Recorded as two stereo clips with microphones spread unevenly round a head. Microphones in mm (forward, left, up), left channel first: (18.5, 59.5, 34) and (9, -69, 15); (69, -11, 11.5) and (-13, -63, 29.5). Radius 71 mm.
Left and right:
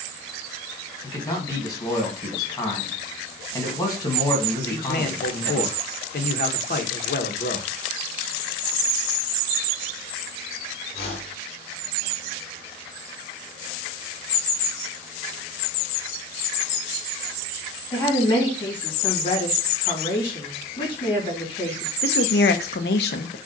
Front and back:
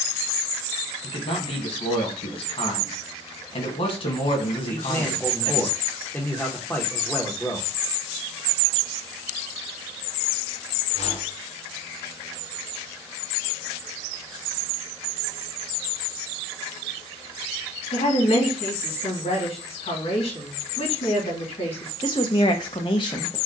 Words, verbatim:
He could not be disloyal to his kind, and it was to more than his each economy. Man holding a war, they knew how to fight as well as well. They had in many cases some reddish discoloration, which may have been the traces. This was mere explanation.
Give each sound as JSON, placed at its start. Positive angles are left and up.
{"t": 1.0, "sound": "a man speaking", "azimuth_deg": 20, "distance_m": 1.9}
{"t": 4.7, "sound": "a man speaking", "azimuth_deg": 110, "distance_m": 1.0}
{"t": 10.9, "sound": "a whoosh", "azimuth_deg": 40, "distance_m": 2.0}
{"t": 17.9, "sound": "a woman speaking", "azimuth_deg": 30, "distance_m": 2.5}
{"t": 22.0, "sound": "a woman speaking", "azimuth_deg": 90, "distance_m": 0.7}